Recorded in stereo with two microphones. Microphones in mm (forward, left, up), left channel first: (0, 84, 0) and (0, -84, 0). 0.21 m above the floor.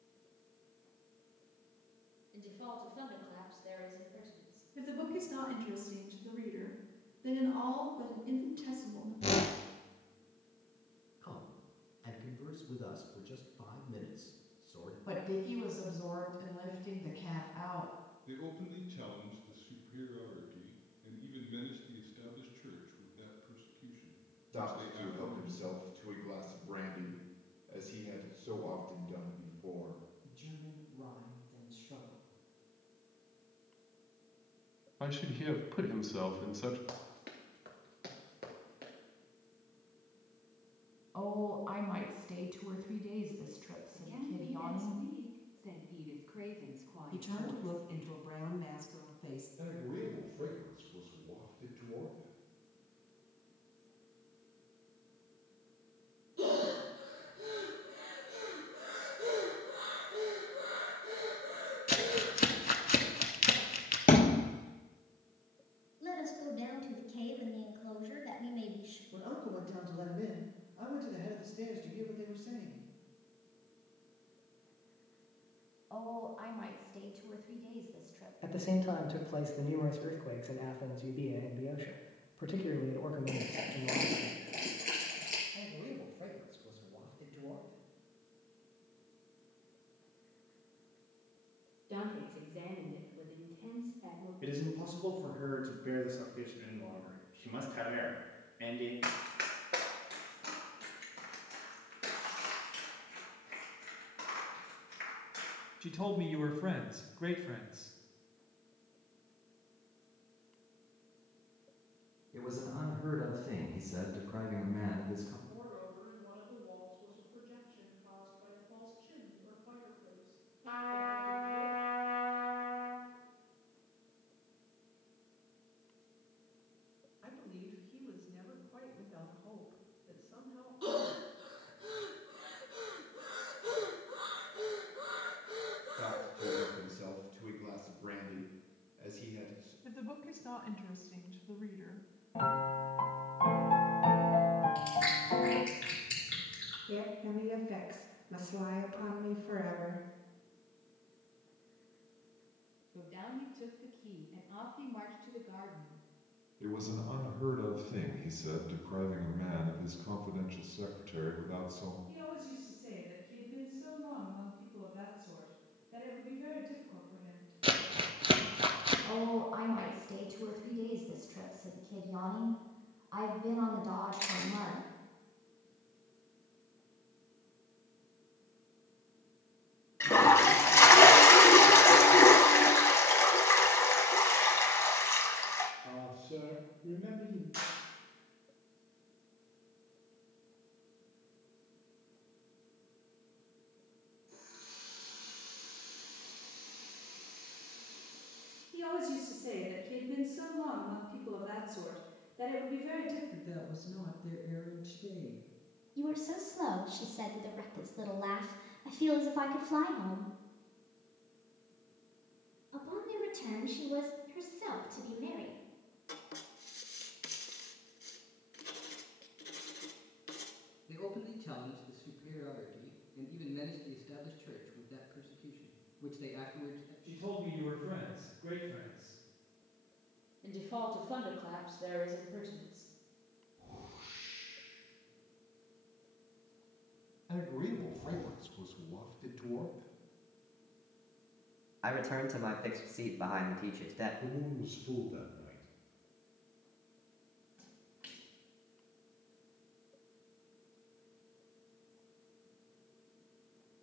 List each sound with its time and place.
2.3 s a woman speaking: 60° right (ahead or behind), 3 m; by 4.7 s 75° right (ahead or behind), 6 m
4.8 s a woman speaking: 65° right (ahead or behind), 3 m
9.2 s a whoosh: 40° left (ahead or behind), 0.6 m
11.2 s a man speaking: 25° left (ahead or behind), 2.0 m
15.1 s a woman speaking: 20° left (ahead or behind), 2.5 m
18.3 s a man speaking: 55° right (ahead or behind), 2.5 m
24.5 s a man speaking: 40° right (ahead or behind), 3.5 m
30.2 s a man speaking: 60° right (ahead or behind), 3.5 m
35.0 s a man speaking: centre (ahead or behind), 1.0 m
36.9 s running footsteps: 60° right (ahead or behind), 1.9 m
41.1 s a woman speaking: 5° right (ahead or behind), 1.8 m
43.9 s a woman speaking: 20° right (ahead or behind), 2 m
47.1 s a woman speaking: 35° left (ahead or behind), 1.9 m
49.6 s a man speaking: 55° right (ahead or behind), 4.5 m
56.4 s breathing: 70° right (ahead or behind), 4.5 m
61.9 s crumpling: 55° left (ahead or behind), 0.7 m
64.1 s a thud: 55° left (ahead or behind), 0.8 m
66.0 s a woman speaking: 45° left (ahead or behind), 1.4 m
69.1 s a man speaking: 70° right (ahead or behind), 5 m
75.9 s a woman speaking: 5° right (ahead or behind), 1.2 m
78.4 s a man speaking: 35° left (ahead or behind), 1.3 m
83.3 s crushing: 55° right (ahead or behind), 3 m
85.5 s a man speaking: 40° right (ahead or behind), 3 m
91.9 s a woman speaking: 65° right (ahead or behind), 5 m
94.4 s a man speaking: 60° right (ahead or behind), 3 m
99.0 s running footsteps: 80° right, 1.4 m
105.8 s a man speaking: 5° right (ahead or behind), 1.0 m
112.3 s a man speaking: 20° right (ahead or behind), 1.9 m
115.5 s a woman speaking: 70° right (ahead or behind), 4.5 m
120.6 s a trumpet: 50° right (ahead or behind), 3 m
127.2 s a woman speaking: 5° right (ahead or behind), 3 m
130.8 s breathing: 30° right (ahead or behind), 0.8 m
136.0 s a man speaking: 45° right (ahead or behind), 2.5 m
139.8 s a woman speaking: 10° left (ahead or behind), 1.0 m
142.3 s a piano: 40° left (ahead or behind), 0.6 m
144.8 s chewing: 5° left (ahead or behind), 3 m
146.9 s a woman speaking: 65° right (ahead or behind), 2 m
152.9 s a woman speaking: 50° right (ahead or behind), 3 m
156.6 s a man speaking: 50° right (ahead or behind), 1.8 m
162.1 s a woman speaking: 60° right (ahead or behind), 4 m
167.6 s crumpling: 35° right (ahead or behind), 0.6 m
169.1 s a woman speaking: 25° right (ahead or behind), 1.8 m
174.1 s a camera shutter: 10° left (ahead or behind), 1.2 m
180.0 s a toilet flushing: 15° left (ahead or behind), 0.6 m
185.8 s a man speaking: 40° right (ahead or behind), 3.5 m
187.5 s a clap: 70° right (ahead or behind), 5 m
194.3 s a running tap: 70° right (ahead or behind), 2.5 m
198.7 s a woman speaking: 25° right (ahead or behind), 3 m
203.3 s a woman speaking: 15° left (ahead or behind), 2.5 m
206.0 s a woman speaking: 25° right (ahead or behind), 1.2 m
212.7 s a woman speaking: 55° right (ahead or behind), 2 m
216.1 s writing: 75° left (ahead or behind), 0.7 m
220.9 s a man speaking: 20° left (ahead or behind), 3 m
227.0 s a man speaking: 75° right (ahead or behind), 4.5 m
230.4 s a woman speaking: 25° right (ahead or behind), 2.5 m
233.6 s a whoosh: 80° right, 2.5 m
237.3 s a man speaking: 30° left (ahead or behind), 2.0 m
241.8 s a man speaking: 20° right (ahead or behind), 1.0 m
244.2 s a man speaking: 60° right (ahead or behind), 3 m
247.6 s a splash: 10° right (ahead or behind), 1.5 m